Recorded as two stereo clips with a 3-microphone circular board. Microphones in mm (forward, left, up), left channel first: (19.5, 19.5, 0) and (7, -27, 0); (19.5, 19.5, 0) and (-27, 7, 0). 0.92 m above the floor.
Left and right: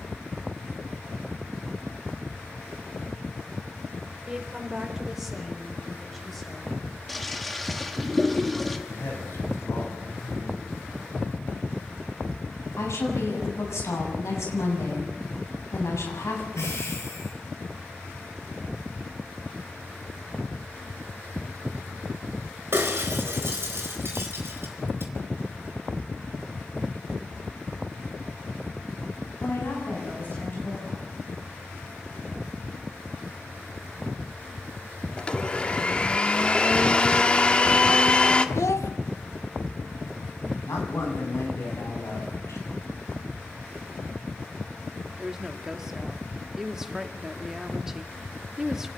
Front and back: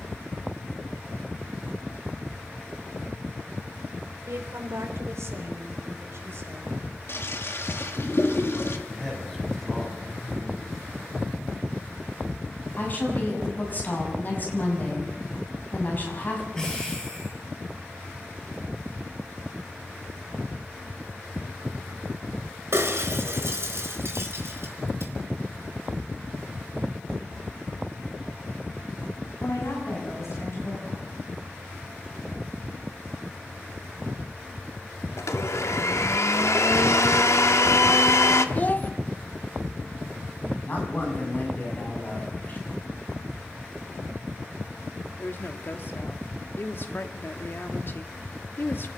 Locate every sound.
4.3 s a woman speaking: straight behind, 3 m; by 6.9 s 160° left, 5.5 m
7.1 s a toilet flushing: 15° right, 2 m
8.9 s a man speaking: 95° left, 9 m
12.8 s a woman speaking: 60° left, 8 m
16.6 s breathing: 90° left, 6 m
22.7 s breaking glass: 140° right, 4.5 m
29.4 s a woman speaking: 30° left, 7.5 m
35.2 s a blender: 5° left, 1.3 m
38.5 s a child speaking: 70° left, 0.9 m
40.6 s a man speaking: 65° left, 7.5 m
45.2 s a woman speaking: 25° right, 1.6 m